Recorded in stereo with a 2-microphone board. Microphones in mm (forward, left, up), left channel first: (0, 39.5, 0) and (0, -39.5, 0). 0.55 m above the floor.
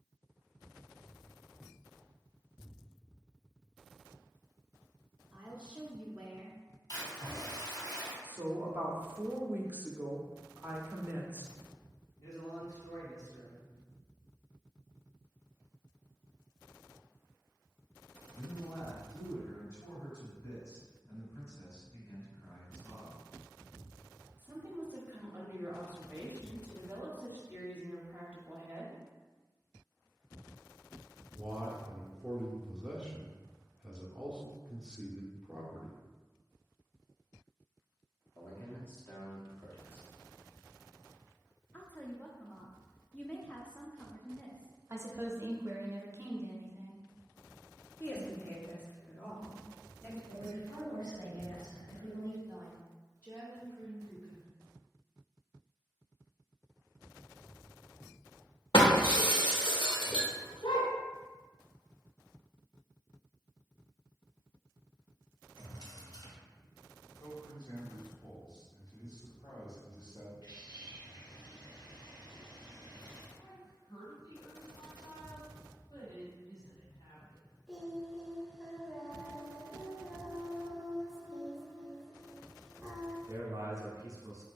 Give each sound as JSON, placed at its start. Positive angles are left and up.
{"t": 5.3, "sound": "a woman speaking", "side_deg": -15, "distance_m": 0.9}
{"t": 6.9, "sound": "a splash", "side_deg": 50, "distance_m": 1.8}
{"t": 8.2, "sound": "a woman speaking", "side_deg": -25, "distance_m": 0.7}
{"t": 12.2, "sound": "a man speaking", "side_deg": 40, "distance_m": 1.6}
{"t": 18.3, "sound": "a man speaking", "side_deg": 40, "distance_m": 1.7}
{"t": 24.4, "sound": "a woman speaking", "side_deg": -25, "distance_m": 1.1}
{"t": 31.4, "sound": "a man speaking", "side_deg": -10, "distance_m": 1.2}
{"t": 38.4, "sound": "a man speaking", "side_deg": 25, "distance_m": 1.0}
{"t": 41.7, "sound": "a woman speaking", "side_deg": 15, "distance_m": 0.6}
{"t": 44.9, "sound": "a woman speaking", "side_deg": -35, "distance_m": 0.7}
{"t": 48.0, "sound": "a woman speaking", "side_deg": 20, "distance_m": 1.2}
{"t": 50.3, "sound": "a woman speaking", "side_deg": 50, "distance_m": 1.7}
{"t": 52.5, "sound": "a woman speaking", "side_deg": -25, "distance_m": 0.9}
{"t": 58.7, "sound": "breaking glass", "side_deg": 80, "distance_m": 0.7}
{"t": 65.6, "sound": "a drawer", "side_deg": 50, "distance_m": 1.2}
{"t": 67.1, "sound": "a man speaking", "side_deg": 45, "distance_m": 1.3}
{"t": 70.4, "sound": "a bird", "side_deg": 70, "distance_m": 1.7}
{"t": 73.3, "sound": "a woman speaking", "side_deg": 55, "distance_m": 1.9}
{"t": 77.7, "sound": "singing", "side_deg": 0, "distance_m": 0.9}
{"t": 83.3, "sound": "a man speaking", "side_deg": -45, "distance_m": 0.9}